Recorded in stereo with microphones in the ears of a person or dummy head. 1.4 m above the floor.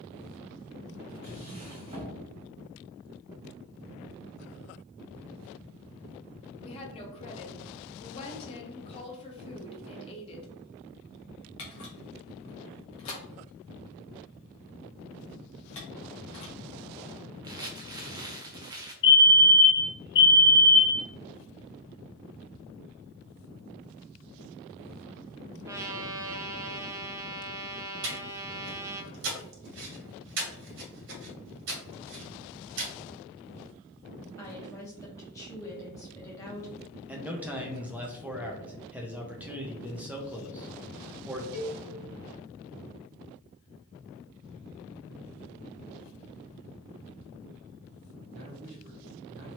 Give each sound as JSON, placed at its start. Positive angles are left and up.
{"t": 1.2, "sound": "a drawer", "side_deg": -40, "distance_m": 1.7}
{"t": 6.6, "sound": "a woman speaking", "side_deg": 30, "distance_m": 1.0}
{"t": 11.6, "sound": "a camera shutter", "side_deg": 20, "distance_m": 0.6}
{"t": 17.4, "sound": "crumpling", "side_deg": -20, "distance_m": 0.6}
{"t": 19.0, "sound": "a fire alarm", "side_deg": 35, "distance_m": 1.0}
{"t": 25.7, "sound": "a trumpet", "side_deg": -20, "distance_m": 0.5}
{"t": 28.0, "sound": "breathing", "side_deg": -75, "distance_m": 1.7}
{"t": 34.4, "sound": "a woman speaking", "side_deg": 20, "distance_m": 1.1}
{"t": 37.1, "sound": "a man speaking", "side_deg": -5, "distance_m": 0.5}
{"t": 41.5, "sound": "a cowbell", "side_deg": -70, "distance_m": 1.6}
{"t": 48.3, "sound": "a man speaking", "side_deg": -45, "distance_m": 0.7}